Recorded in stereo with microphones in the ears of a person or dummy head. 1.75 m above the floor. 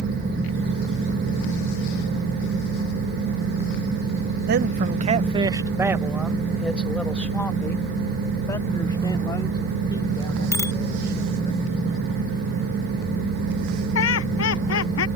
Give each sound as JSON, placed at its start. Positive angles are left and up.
{"t": 4.5, "sound": "a man speaking", "side_deg": -60}
{"t": 10.5, "sound": "a bicycle bell", "side_deg": 10}
{"t": 13.9, "sound": "laughter", "side_deg": 70}